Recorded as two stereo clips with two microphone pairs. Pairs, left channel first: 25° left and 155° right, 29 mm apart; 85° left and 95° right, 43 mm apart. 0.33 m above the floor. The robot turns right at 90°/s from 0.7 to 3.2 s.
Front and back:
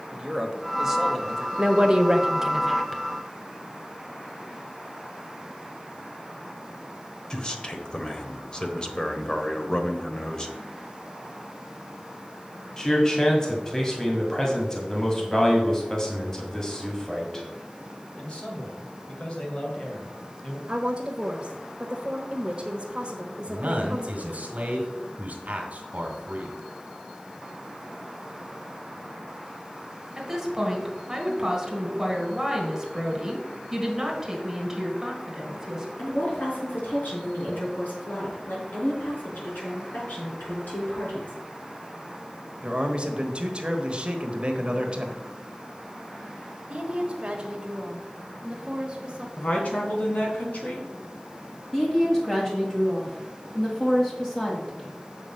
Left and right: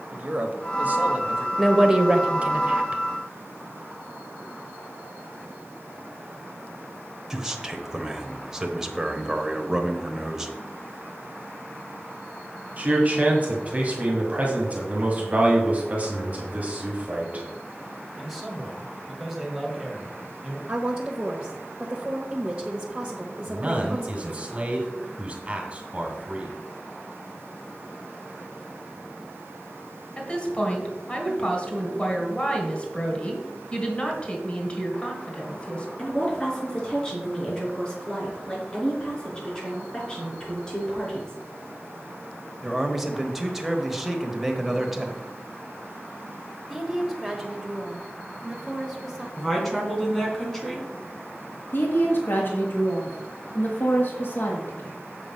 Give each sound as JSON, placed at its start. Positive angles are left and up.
{"t": 0.1, "sound": "a man speaking", "azimuth_deg": -105, "distance_m": 1.2}
{"t": 1.6, "sound": "a woman speaking", "azimuth_deg": -175, "distance_m": 1.0}
{"t": 7.3, "sound": "a man speaking", "azimuth_deg": -20, "distance_m": 1.1}
{"t": 12.8, "sound": "a man speaking", "azimuth_deg": -45, "distance_m": 1.9}
{"t": 18.2, "sound": "a man speaking", "azimuth_deg": -10, "distance_m": 2.0}
{"t": 20.7, "sound": "a woman speaking", "azimuth_deg": -135, "distance_m": 1.1}
{"t": 23.5, "sound": "a man speaking", "azimuth_deg": -145, "distance_m": 1.8}
{"t": 30.1, "sound": "a woman speaking", "azimuth_deg": 140, "distance_m": 1.8}
{"t": 36.0, "sound": "a woman speaking", "azimuth_deg": 15, "distance_m": 4.5}
{"t": 42.6, "sound": "a man speaking", "azimuth_deg": -175, "distance_m": 1.2}
{"t": 46.7, "sound": "a woman speaking", "azimuth_deg": 180, "distance_m": 1.4}
{"t": 49.4, "sound": "a woman speaking", "azimuth_deg": 5, "distance_m": 2.5}
{"t": 51.7, "sound": "a woman speaking", "azimuth_deg": 85, "distance_m": 1.5}